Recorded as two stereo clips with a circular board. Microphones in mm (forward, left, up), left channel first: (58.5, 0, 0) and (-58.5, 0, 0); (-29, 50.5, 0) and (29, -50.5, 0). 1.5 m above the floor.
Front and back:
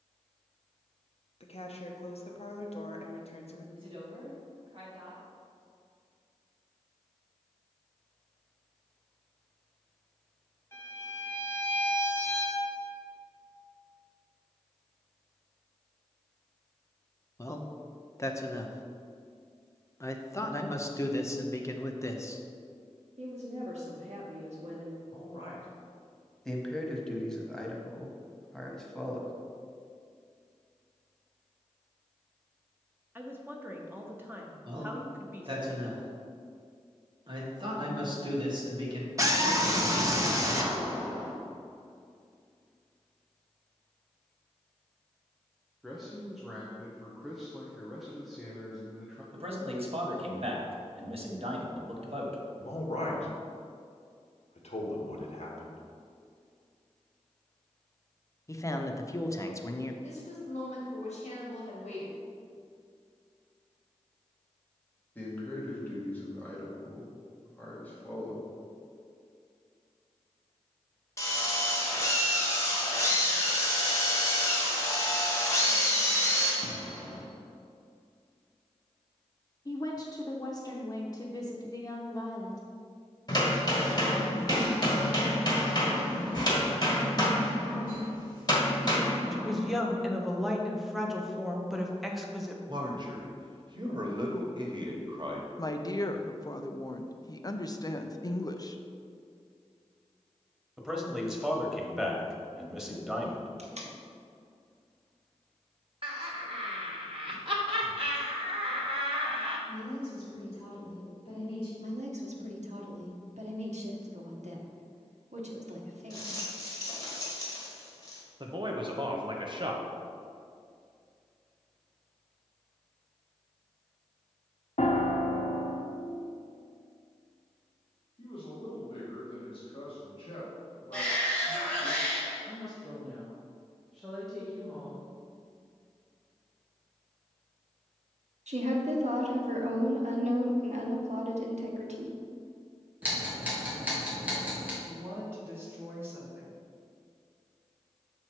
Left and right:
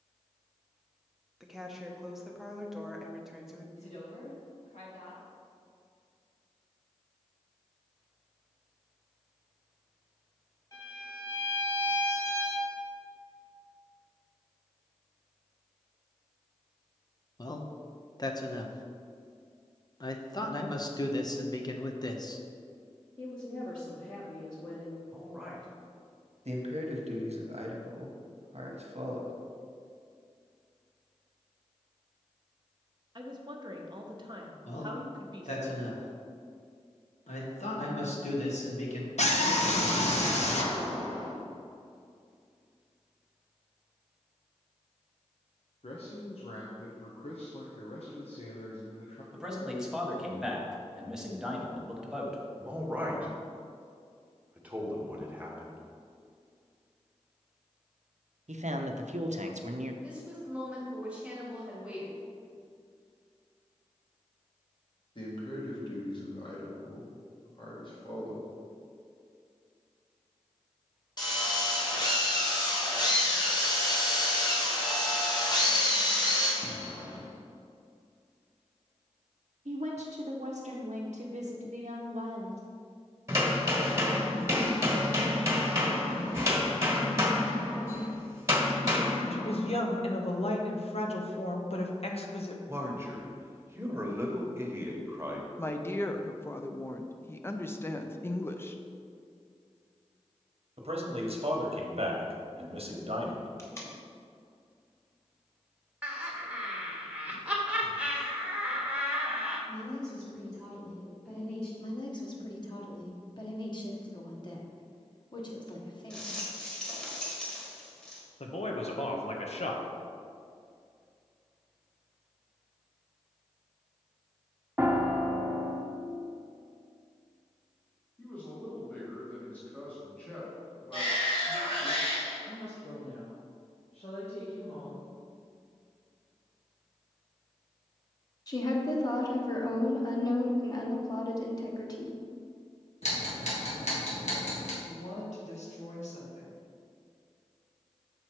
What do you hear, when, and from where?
1.4 s a woman speaking: 25° left, 0.9 m
3.8 s a woman speaking: 140° left, 2 m
10.7 s a violin: 65° left, 1.2 m
17.4 s a man speaking: 65° left, 0.6 m
23.2 s a woman speaking: 175° left, 1.0 m
25.1 s a man speaking: 30° left, 2.5 m
26.4 s a man speaking: 85° right, 1.0 m
33.1 s a woman speaking: 110° right, 0.7 m
34.6 s a man speaking: 130° left, 1.6 m
39.2 s a scream: 120° left, 1.3 m
45.8 s a man speaking: 90° left, 0.9 m
49.3 s a man speaking: 145° right, 1.2 m
52.6 s a man speaking: 15° left, 1.3 m
58.5 s a man speaking: 65° right, 0.6 m
60.0 s a woman speaking: 20° left, 1.8 m
65.2 s a man speaking: 75° left, 1.9 m
71.2 s a drill: 65° left, 1.4 m
76.6 s an explosion: 20° left, 0.9 m
79.7 s a woman speaking: 60° right, 0.7 m
83.3 s hammering: 15° right, 1.4 m
89.3 s a woman speaking: 90° left, 0.9 m
92.7 s a man speaking: 130° right, 1.1 m
95.6 s a woman speaking: 50° left, 0.5 m
100.8 s a man speaking: 95° right, 1.1 m
103.6 s tape being pulled: 175° right, 0.9 m
106.0 s laughter: 140° right, 1.0 m
109.7 s a woman speaking: 35° left, 2.5 m
111.8 s a woman speaking: 170° left, 1.1 m
116.1 s a rattle: 40° left, 1.5 m
118.4 s a man speaking: 135° left, 0.9 m
124.8 s a piano: 10° left, 0.8 m
128.2 s a man speaking: 40° left, 1.7 m
130.9 s a shout: 80° left, 2 m
132.5 s a woman speaking: 90° left, 1.3 m
138.5 s a woman speaking: 175° left, 1.0 m
143.0 s ticking: 105° left, 1.8 m
144.8 s a woman speaking: 110° left, 1.8 m